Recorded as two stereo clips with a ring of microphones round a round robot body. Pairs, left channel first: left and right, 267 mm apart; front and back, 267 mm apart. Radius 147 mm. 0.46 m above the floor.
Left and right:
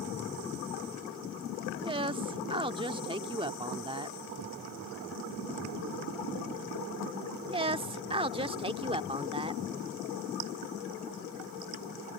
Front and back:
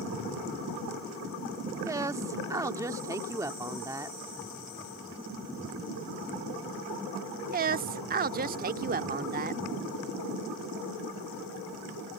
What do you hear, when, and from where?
1.8 s a woman speaking: 120° right
7.5 s a woman speaking: 150° right